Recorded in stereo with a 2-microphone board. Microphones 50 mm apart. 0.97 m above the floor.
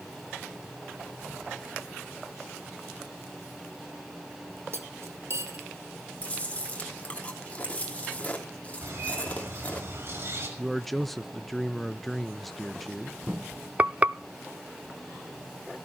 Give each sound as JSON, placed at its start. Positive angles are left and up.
{"t": 4.7, "sound": "cutlery clinking", "side_deg": -55, "distance_m": 1.8}
{"t": 6.2, "sound": "chewing", "side_deg": 25, "distance_m": 2.5}
{"t": 8.8, "sound": "a bird", "side_deg": -55, "distance_m": 6.0}
{"t": 10.6, "sound": "a man speaking", "side_deg": 5, "distance_m": 0.6}
{"t": 13.8, "sound": "frying", "side_deg": -30, "distance_m": 0.6}